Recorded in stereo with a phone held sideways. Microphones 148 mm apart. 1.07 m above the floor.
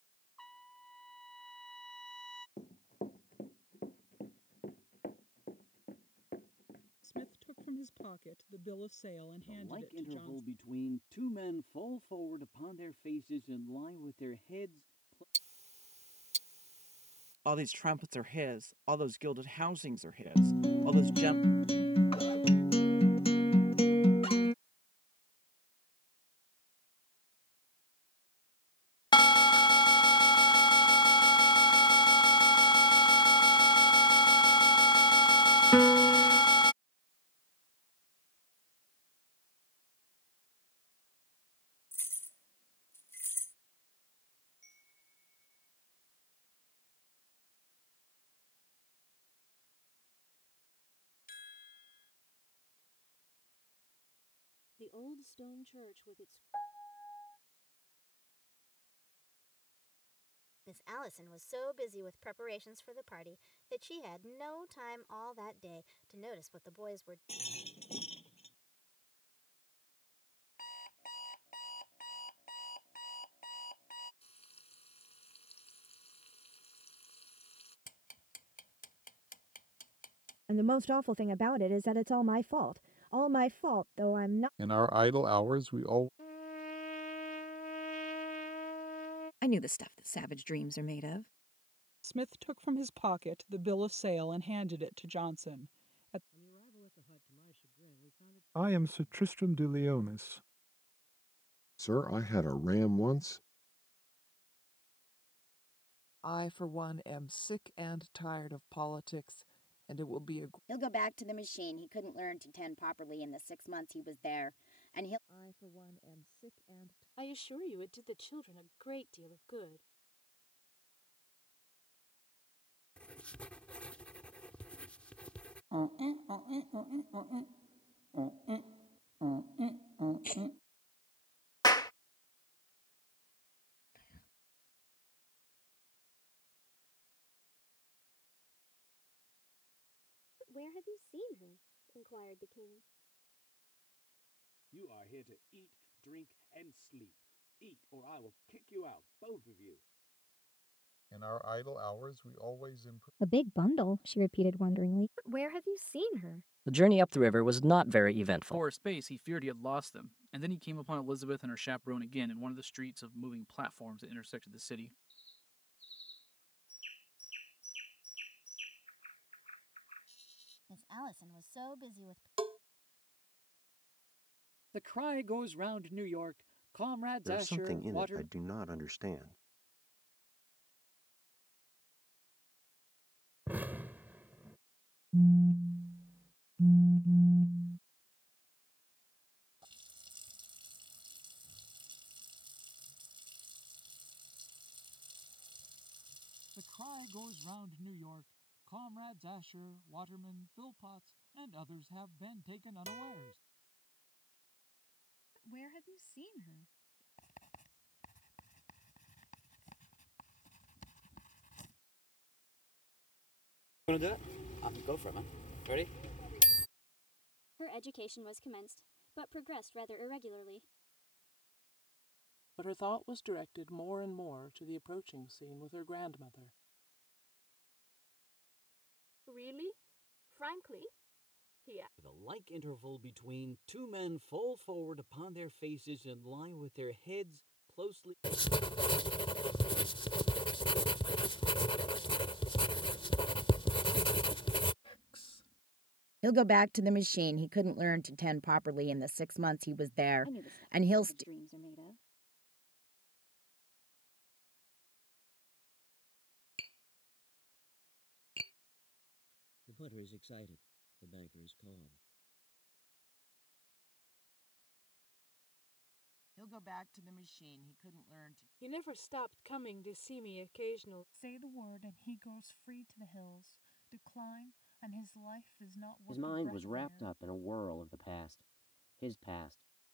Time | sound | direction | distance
0.4 | a trumpet | 5° left (ahead or behind) | ?
2.6 | running footsteps | 50° left (ahead or behind) | ?
7.0 | a woman speaking | 50° left (ahead or behind) | ?
9.4 | a man speaking | 60° left (ahead or behind) | ?
15.3 | ticking | 50° right (ahead or behind) | ?
17.4 | a woman speaking | 65° right (ahead or behind) | ?
20.4 | a guitar | 40° left (ahead or behind) | ?
29.1 | an alarm | 30° left (ahead or behind) | ?
35.7 | a piano | 5° left (ahead or behind) | ?
41.9 | keys jangling | 15° left (ahead or behind) | ?
44.6 | a chime | 60° left (ahead or behind) | ?
51.3 | a chime | 80° left | ?
54.8 | a woman speaking | 50° left (ahead or behind) | ?
56.5 | a piano | 15° left (ahead or behind) | ?
60.7 | a woman speaking | centre (ahead or behind) | ?
67.3 | a rattle | 45° left (ahead or behind) | ?
70.6 | an alarm clock | 75° left (ahead or behind) | ?
74.2 | frying | 45° left (ahead or behind) | ?
77.9 | ticking | 70° left (ahead or behind) | ?
80.5 | a woman speaking | 65° right (ahead or behind) | ?
84.6 | a man speaking | 35° right (ahead or behind) | ?
86.2 | a trumpet | 65° left (ahead or behind) | ?
89.4 | a woman speaking | 70° left (ahead or behind) | ?
92.0 | a woman speaking | 45° right (ahead or behind) | ?
96.3 | a man speaking | 50° left (ahead or behind) | ?
98.5 | a man speaking | 15° right (ahead or behind) | ?
101.8 | a man speaking | 20° left (ahead or behind) | ?
106.2 | a woman speaking | 35° left (ahead or behind) | ?
110.7 | a woman speaking | 70° left (ahead or behind) | ?
115.3 | a woman speaking | 30° left (ahead or behind) | ?
117.2 | a woman speaking | 40° left (ahead or behind) | ?
123.0 | writing | 10° left (ahead or behind) | ?
125.7 | a squeak | 45° right (ahead or behind) | ?
130.2 | tearing paper | 70° left (ahead or behind) | ?
131.6 | a clap | 25° left (ahead or behind) | ?
133.9 | whispering | 80° left | ?
140.4 | a woman speaking | 55° left (ahead or behind) | ?
144.7 | a man speaking | 65° left (ahead or behind) | ?
151.1 | a man speaking | 30° left (ahead or behind) | ?
153.2 | a woman speaking | 35° left (ahead or behind) | ?
155.2 | a woman speaking | 10° right (ahead or behind) | ?
156.7 | a man speaking | 5° right (ahead or behind) | ?
158.5 | a man speaking | centre (ahead or behind) | ?
165.1 | a bird | 45° left (ahead or behind) | ?
170.7 | a woman speaking | 30° right (ahead or behind) | ?
172.4 | a bell | 40° right (ahead or behind) | ?
174.7 | a man speaking | 60° right (ahead or behind) | ?
177.2 | a man speaking | 20° right (ahead or behind) | ?
183.5 | an explosion | 10° right (ahead or behind) | ?
185.1 | a phone buzzing | 15° right (ahead or behind) | ?
189.6 | a running tap | 35° right (ahead or behind) | ?
196.6 | a man speaking | 40° right (ahead or behind) | ?
202.9 | a guitar | 50° right (ahead or behind) | ?
205.3 | a woman speaking | 65° left (ahead or behind) | ?
207.2 | writing | 60° left (ahead or behind) | ?
213.9 | a bicycle bell | 55° left (ahead or behind) | ?
217.6 | a woman speaking | 40° left (ahead or behind) | ?
222.6 | a woman speaking | 35° left (ahead or behind) | ?
229.3 | a woman speaking | 15° right (ahead or behind) | ?
232.0 | a man speaking | 45° right (ahead or behind) | ?
238.2 | writing | 35° left (ahead or behind) | ?
244.8 | whispering | 40° left (ahead or behind) | ?
246.2 | a woman speaking | 80° right | ?
250.2 | a woman speaking | 50° left (ahead or behind) | ?
256.6 | tapping | 40° right (ahead or behind) | ?
259.7 | a man speaking | 45° left (ahead or behind) | ?
266.4 | a woman speaking | centre (ahead or behind) | ?
268.6 | a woman speaking | 45° left (ahead or behind) | ?
271.1 | a woman speaking | 65° left (ahead or behind) | ?
276.1 | a man speaking | 45° left (ahead or behind) | ?